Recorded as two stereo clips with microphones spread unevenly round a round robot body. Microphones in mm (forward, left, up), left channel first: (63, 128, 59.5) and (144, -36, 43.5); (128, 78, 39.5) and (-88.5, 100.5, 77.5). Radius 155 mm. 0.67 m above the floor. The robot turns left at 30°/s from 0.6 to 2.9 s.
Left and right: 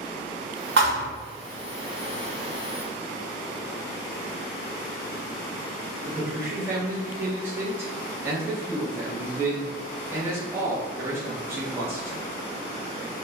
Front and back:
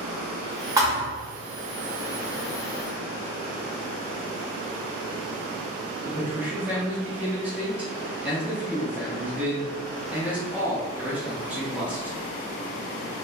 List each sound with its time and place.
0.8 s a thud: 110° right, 0.7 m; by 1.1 s 115° right, 0.7 m
6.1 s a man speaking: 85° right, 0.7 m